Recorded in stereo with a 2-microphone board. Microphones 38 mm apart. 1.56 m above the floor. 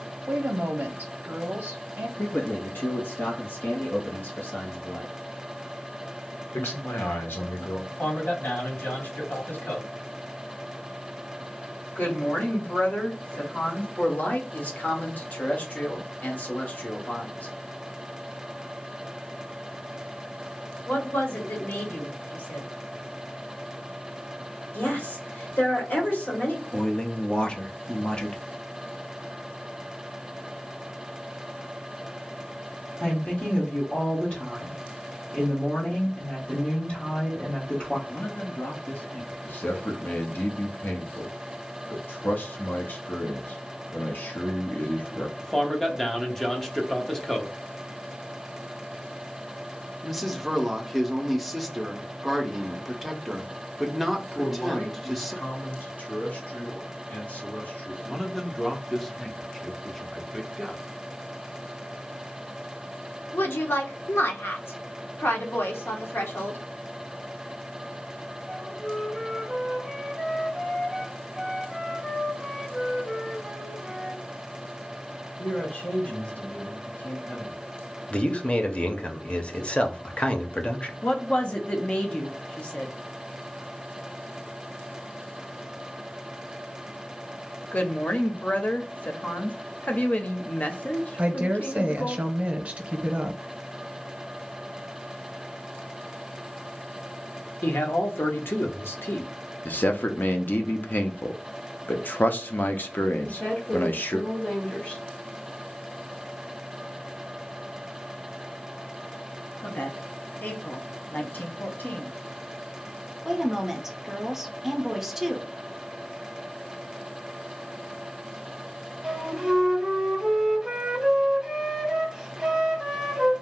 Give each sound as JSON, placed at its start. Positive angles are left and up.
{"t": 0.3, "sound": "a woman speaking", "side_deg": -70, "distance_m": 0.5}
{"t": 2.2, "sound": "a man speaking", "side_deg": 65, "distance_m": 1.3}
{"t": 6.5, "sound": "a man speaking", "side_deg": 75, "distance_m": 1.1}
{"t": 7.9, "sound": "a man speaking", "side_deg": 60, "distance_m": 2.0}
{"t": 11.9, "sound": "a woman speaking", "side_deg": 60, "distance_m": 1.7}
{"t": 14.0, "sound": "a man speaking", "side_deg": 40, "distance_m": 1.0}
{"t": 20.9, "sound": "a woman speaking", "side_deg": 65, "distance_m": 1.8}
{"t": 24.7, "sound": "a woman speaking", "side_deg": 65, "distance_m": 1.8}
{"t": 26.7, "sound": "a man speaking", "side_deg": 25, "distance_m": 0.6}
{"t": 33.0, "sound": "a woman speaking", "side_deg": 35, "distance_m": 1.0}
{"t": 38.1, "sound": "a man speaking", "side_deg": 75, "distance_m": 1.8}
{"t": 39.4, "sound": "a man speaking", "side_deg": 55, "distance_m": 0.7}
{"t": 45.4, "sound": "a man speaking", "side_deg": 5, "distance_m": 0.7}
{"t": 50.0, "sound": "a man speaking", "side_deg": 0, "distance_m": 0.7}
{"t": 54.4, "sound": "a man speaking", "side_deg": 50, "distance_m": 1.7}
{"t": 58.0, "sound": "a man speaking", "side_deg": 5, "distance_m": 0.7}
{"t": 63.3, "sound": "a woman speaking", "side_deg": 80, "distance_m": 0.8}
{"t": 68.5, "sound": "a flute", "side_deg": 10, "distance_m": 1.0}
{"t": 75.4, "sound": "a man speaking", "side_deg": 45, "distance_m": 1.4}
{"t": 78.1, "sound": "a man speaking", "side_deg": 30, "distance_m": 0.6}
{"t": 81.0, "sound": "a woman speaking", "side_deg": 30, "distance_m": 0.6}
{"t": 87.7, "sound": "a woman speaking", "side_deg": 45, "distance_m": 0.6}
{"t": 91.2, "sound": "a woman speaking", "side_deg": -35, "distance_m": 0.7}
{"t": 97.6, "sound": "a man speaking", "side_deg": 80, "distance_m": 0.7}
{"t": 99.7, "sound": "a man speaking", "side_deg": 55, "distance_m": 0.5}
{"t": 103.2, "sound": "a woman speaking", "side_deg": 35, "distance_m": 1.3}
{"t": 109.6, "sound": "a woman speaking", "side_deg": 50, "distance_m": 0.8}
{"t": 113.2, "sound": "a woman speaking", "side_deg": -10, "distance_m": 0.6}
{"t": 119.0, "sound": "a flute", "side_deg": -10, "distance_m": 0.8}